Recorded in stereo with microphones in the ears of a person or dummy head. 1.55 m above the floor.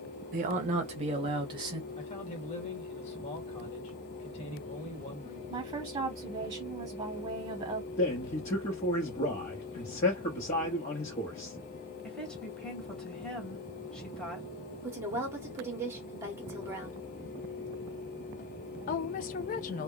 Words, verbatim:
They ought not to be allowed to sit. I found him living in a small cottage containing only one room. My first observation was by way of a... Then he took her for his bride and set her beside him on his horse. If it should be painful to him, she thought. Put in a well-buttered pudding dish and bake until brown. Oh, Mister Reginald,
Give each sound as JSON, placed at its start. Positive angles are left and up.
{"t": 0.3, "sound": "a man speaking", "side_deg": -40, "distance_m": 0.6}
{"t": 2.0, "sound": "a man speaking", "side_deg": 35, "distance_m": 1.4}
{"t": 5.5, "sound": "a woman speaking", "side_deg": -25, "distance_m": 0.7}
{"t": 8.0, "sound": "a man speaking", "side_deg": 35, "distance_m": 0.9}
{"t": 12.0, "sound": "a woman speaking", "side_deg": 5, "distance_m": 1.2}
{"t": 14.8, "sound": "a woman speaking", "side_deg": -15, "distance_m": 1.0}
{"t": 18.9, "sound": "a woman speaking", "side_deg": 45, "distance_m": 0.5}